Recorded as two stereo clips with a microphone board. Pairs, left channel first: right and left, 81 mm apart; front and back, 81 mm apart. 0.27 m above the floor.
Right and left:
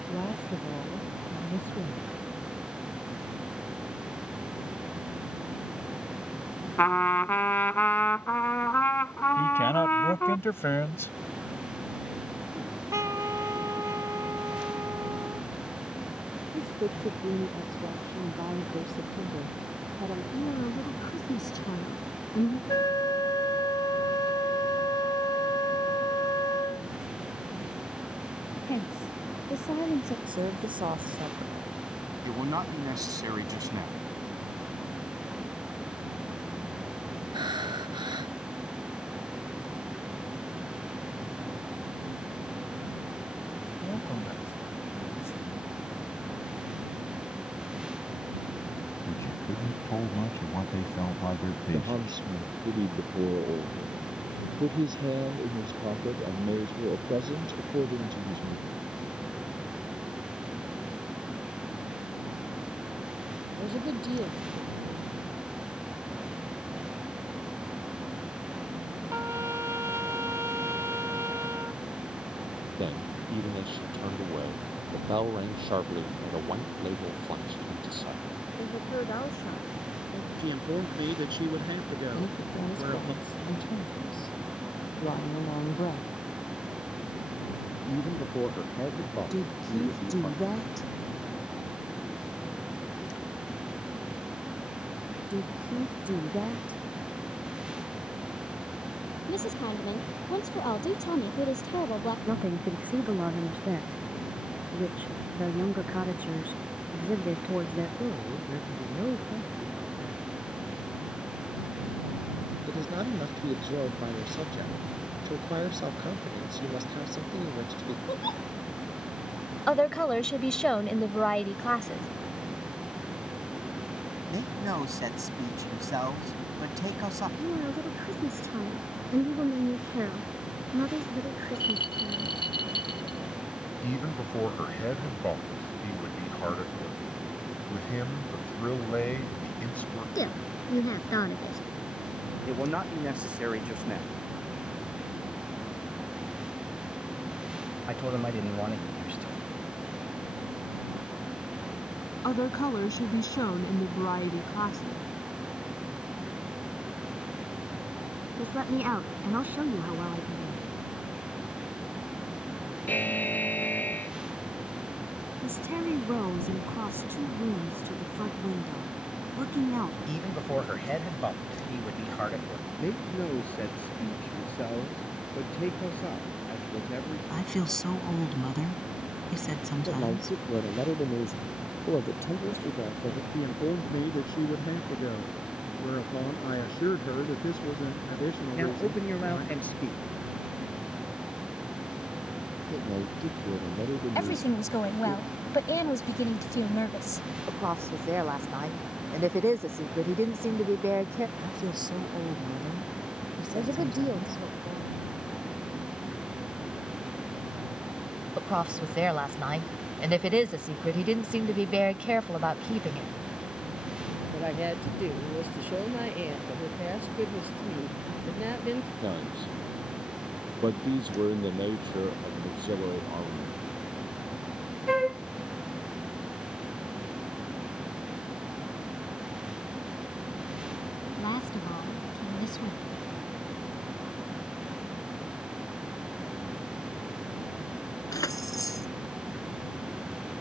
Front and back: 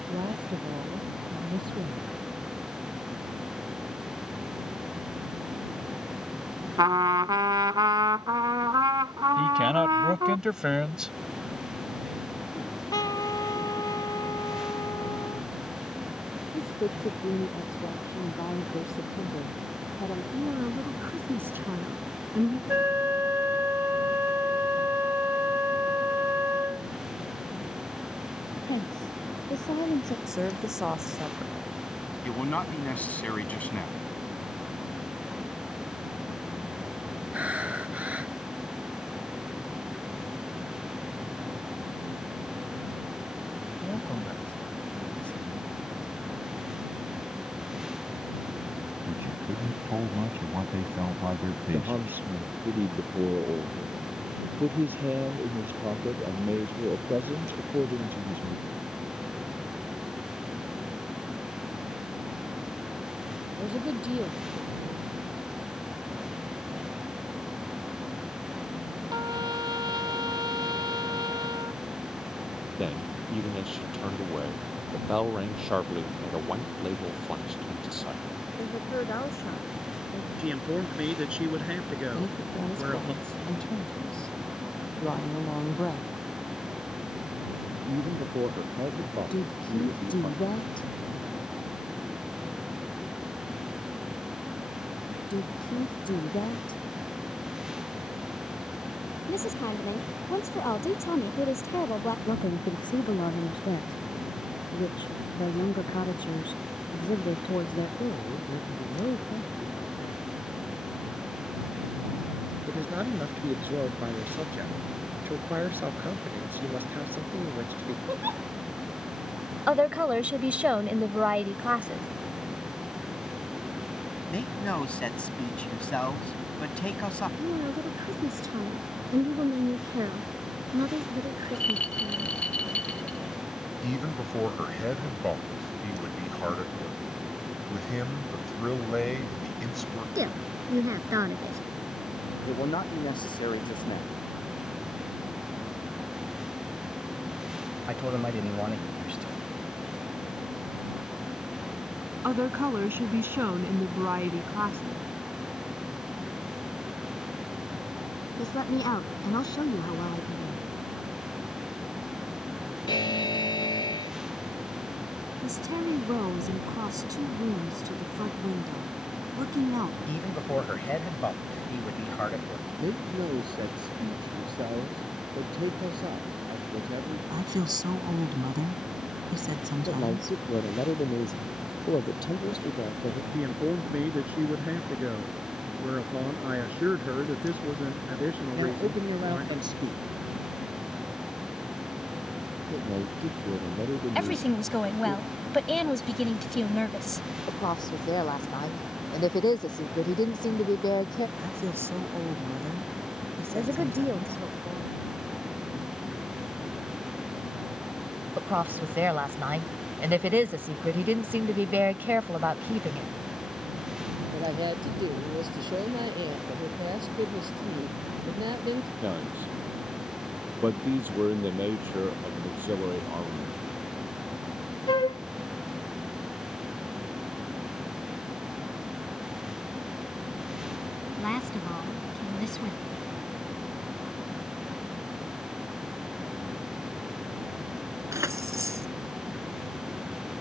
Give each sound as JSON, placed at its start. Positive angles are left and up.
{"t": 0.1, "sound": "a woman speaking", "azimuth_deg": -160}
{"t": 6.8, "sound": "a trumpet", "azimuth_deg": -155}
{"t": 9.4, "sound": "a man speaking", "azimuth_deg": -105}
{"t": 12.6, "sound": "a trumpet", "azimuth_deg": 40}
{"t": 16.5, "sound": "a woman speaking", "azimuth_deg": 50}
{"t": 20.3, "sound": "a woman speaking", "azimuth_deg": -120}
{"t": 22.7, "sound": "a flute", "azimuth_deg": -120}
{"t": 28.7, "sound": "a woman speaking", "azimuth_deg": -35}
{"t": 30.3, "sound": "a woman speaking", "azimuth_deg": 95}
{"t": 32.2, "sound": "a man speaking", "azimuth_deg": 65}
{"t": 37.3, "sound": "breathing", "azimuth_deg": 110}
{"t": 43.8, "sound": "a man speaking", "azimuth_deg": -60}
{"t": 49.1, "sound": "a man speaking", "azimuth_deg": -130}
{"t": 51.7, "sound": "a man speaking", "azimuth_deg": 115}
{"t": 63.6, "sound": "a woman speaking", "azimuth_deg": 105}
{"t": 69.1, "sound": "a trumpet", "azimuth_deg": 150}
{"t": 72.8, "sound": "a man speaking", "azimuth_deg": 95}
{"t": 78.6, "sound": "a woman speaking", "azimuth_deg": -55}
{"t": 80.4, "sound": "a man speaking", "azimuth_deg": 100}
{"t": 82.1, "sound": "a woman speaking", "azimuth_deg": -80}
{"t": 87.9, "sound": "a man speaking", "azimuth_deg": -160}
{"t": 89.3, "sound": "a woman speaking", "azimuth_deg": 0}
{"t": 95.3, "sound": "a woman speaking", "azimuth_deg": 15}
{"t": 99.3, "sound": "a woman speaking", "azimuth_deg": -55}
{"t": 102.3, "sound": "a woman speaking", "azimuth_deg": 20}
{"t": 108.0, "sound": "a man speaking", "azimuth_deg": 20}
{"t": 112.7, "sound": "a man speaking", "azimuth_deg": 115}
{"t": 118.1, "sound": "a giggle", "azimuth_deg": -120}
{"t": 119.7, "sound": "a woman speaking", "azimuth_deg": -150}
{"t": 124.3, "sound": "a man speaking", "azimuth_deg": 70}
{"t": 127.4, "sound": "a woman speaking", "azimuth_deg": 145}
{"t": 131.4, "sound": "a rattle", "azimuth_deg": -75}
{"t": 133.8, "sound": "a man speaking", "azimuth_deg": -85}
{"t": 140.2, "sound": "a woman speaking", "azimuth_deg": -135}
{"t": 142.5, "sound": "a man speaking", "azimuth_deg": 15}
{"t": 147.9, "sound": "a man speaking", "azimuth_deg": 125}
{"t": 152.2, "sound": "a woman speaking", "azimuth_deg": -120}
{"t": 158.4, "sound": "a woman speaking", "azimuth_deg": 25}
{"t": 162.9, "sound": "a buzzer", "azimuth_deg": -25}
{"t": 165.4, "sound": "a woman speaking", "azimuth_deg": 150}
{"t": 170.1, "sound": "a man speaking", "azimuth_deg": -25}
{"t": 172.8, "sound": "a man speaking", "azimuth_deg": -160}
{"t": 177.3, "sound": "a woman speaking", "azimuth_deg": -175}
{"t": 179.8, "sound": "a man speaking", "azimuth_deg": -35}
{"t": 183.3, "sound": "a man speaking", "azimuth_deg": -110}
{"t": 188.5, "sound": "a man speaking", "azimuth_deg": -160}
{"t": 192.7, "sound": "a man speaking", "azimuth_deg": 120}
{"t": 194.2, "sound": "a woman speaking", "azimuth_deg": -85}
{"t": 197.5, "sound": "a woman speaking", "azimuth_deg": 30}
{"t": 201.4, "sound": "a woman speaking", "azimuth_deg": 120}
{"t": 203.5, "sound": "a woman speaking", "azimuth_deg": 120}
{"t": 208.4, "sound": "a woman speaking", "azimuth_deg": 150}
{"t": 214.3, "sound": "a woman speaking", "azimuth_deg": 160}
{"t": 219.0, "sound": "a man speaking", "azimuth_deg": 115}
{"t": 224.9, "sound": "a flute", "azimuth_deg": 10}
{"t": 231.2, "sound": "a woman speaking", "azimuth_deg": -85}
{"t": 238.1, "sound": "keys jangling", "azimuth_deg": -130}